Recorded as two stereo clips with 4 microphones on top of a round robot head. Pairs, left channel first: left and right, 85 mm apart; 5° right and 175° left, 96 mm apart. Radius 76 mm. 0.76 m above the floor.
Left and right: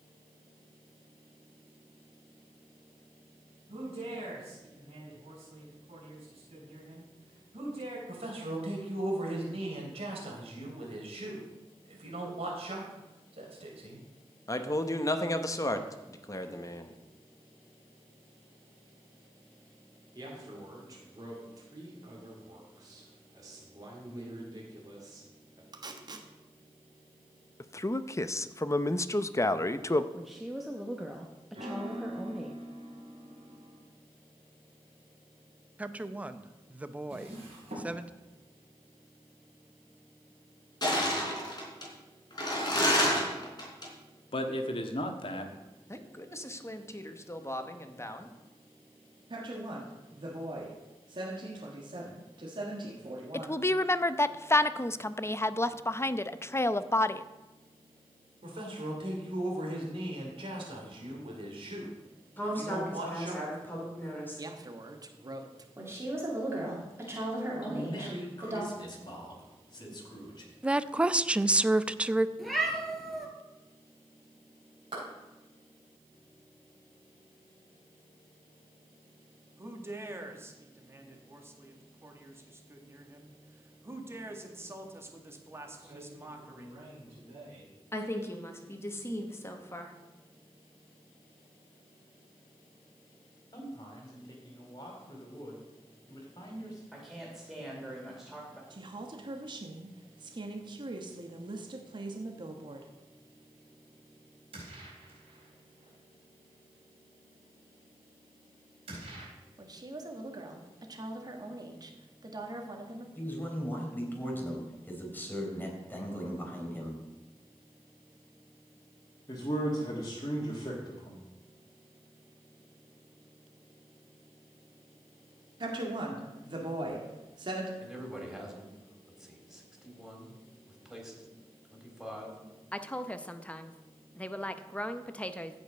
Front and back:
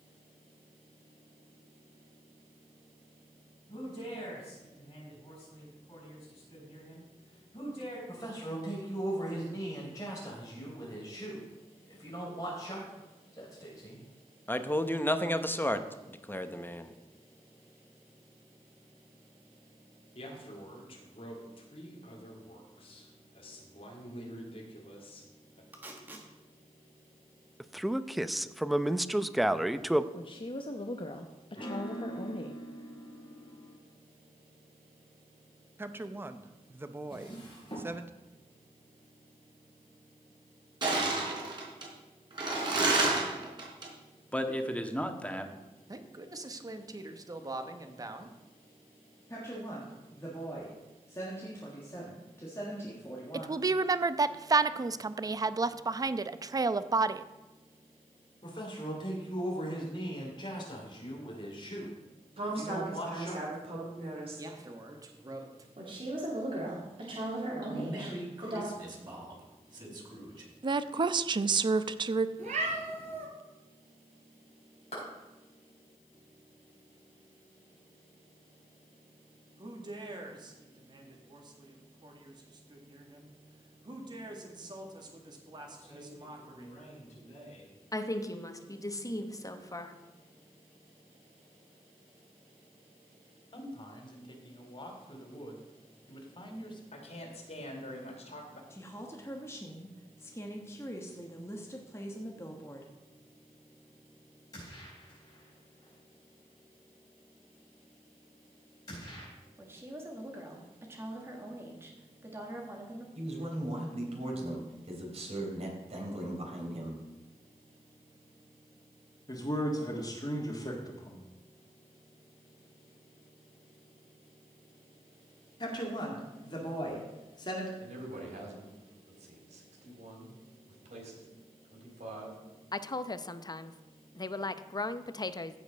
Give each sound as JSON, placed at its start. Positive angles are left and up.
{"t": 3.7, "sound": "a man speaking", "azimuth_deg": -65, "distance_m": 5.5}
{"t": 8.1, "sound": "a man speaking", "azimuth_deg": -70, "distance_m": 3.0}
{"t": 14.5, "sound": "a man speaking", "azimuth_deg": 60, "distance_m": 0.9}
{"t": 20.1, "sound": "a man speaking", "azimuth_deg": -40, "distance_m": 3.0}
{"t": 25.7, "sound": "tape being pulled", "azimuth_deg": -115, "distance_m": 1.4}
{"t": 27.6, "sound": "a man speaking", "azimuth_deg": 85, "distance_m": 0.6}
{"t": 30.1, "sound": "a woman speaking", "azimuth_deg": 0, "distance_m": 0.7}
{"t": 31.6, "sound": "a piano", "azimuth_deg": -55, "distance_m": 3.5}
{"t": 35.8, "sound": "a woman speaking", "azimuth_deg": -145, "distance_m": 0.7}
{"t": 37.1, "sound": "a drawer", "azimuth_deg": -60, "distance_m": 4.0}
{"t": 40.8, "sound": "crushing", "azimuth_deg": 130, "distance_m": 4.0}
{"t": 44.3, "sound": "a man speaking", "azimuth_deg": 70, "distance_m": 1.2}
{"t": 45.9, "sound": "a man speaking", "azimuth_deg": 135, "distance_m": 1.2}
{"t": 49.3, "sound": "a woman speaking", "azimuth_deg": -70, "distance_m": 1.7}
{"t": 53.3, "sound": "a woman speaking", "azimuth_deg": 140, "distance_m": 0.5}
{"t": 58.4, "sound": "a man speaking", "azimuth_deg": -55, "distance_m": 3.0}
{"t": 62.4, "sound": "a woman speaking", "azimuth_deg": 155, "distance_m": 3.0}
{"t": 64.4, "sound": "a man speaking", "azimuth_deg": -130, "distance_m": 1.1}
{"t": 65.8, "sound": "a woman speaking", "azimuth_deg": -150, "distance_m": 2.5}
{"t": 67.6, "sound": "a man speaking", "azimuth_deg": 130, "distance_m": 4.5}
{"t": 70.6, "sound": "a woman speaking", "azimuth_deg": -165, "distance_m": 0.6}
{"t": 72.4, "sound": "a cat meowing", "azimuth_deg": 180, "distance_m": 2.5}
{"t": 74.9, "sound": "a clap", "azimuth_deg": -40, "distance_m": 5.0}
{"t": 79.6, "sound": "a man speaking", "azimuth_deg": -145, "distance_m": 2.0}
{"t": 85.8, "sound": "a man speaking", "azimuth_deg": -25, "distance_m": 6.0}
{"t": 87.9, "sound": "a woman speaking", "azimuth_deg": 40, "distance_m": 1.2}
{"t": 93.5, "sound": "a man speaking", "azimuth_deg": 35, "distance_m": 2.0}
{"t": 96.9, "sound": "a woman speaking", "azimuth_deg": -5, "distance_m": 2.5}
{"t": 98.7, "sound": "a woman speaking", "azimuth_deg": -70, "distance_m": 1.1}
{"t": 104.5, "sound": "a gunshot", "azimuth_deg": -65, "distance_m": 4.5}
{"t": 109.6, "sound": "a woman speaking", "azimuth_deg": -120, "distance_m": 1.9}
{"t": 113.2, "sound": "a man speaking", "azimuth_deg": 160, "distance_m": 3.5}
{"t": 119.3, "sound": "a man speaking", "azimuth_deg": 40, "distance_m": 1.6}
{"t": 125.6, "sound": "a woman speaking", "azimuth_deg": -55, "distance_m": 2.0}
{"t": 127.8, "sound": "a man speaking", "azimuth_deg": -175, "distance_m": 4.0}
{"t": 132.7, "sound": "a woman speaking", "azimuth_deg": 20, "distance_m": 0.6}